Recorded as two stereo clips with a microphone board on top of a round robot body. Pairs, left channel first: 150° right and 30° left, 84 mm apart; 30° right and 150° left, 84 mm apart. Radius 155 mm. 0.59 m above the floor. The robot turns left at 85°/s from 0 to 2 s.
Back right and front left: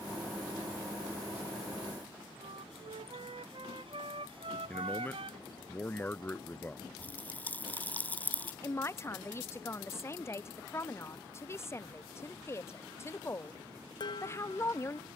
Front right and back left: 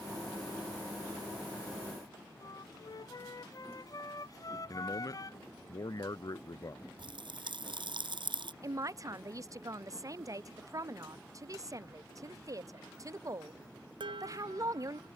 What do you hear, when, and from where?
2.4 s a flute: 15° left
4.7 s a man speaking: 80° right
7.0 s a pop: 140° left
8.6 s a man speaking: 170° left
14.0 s dishes clattering: 175° left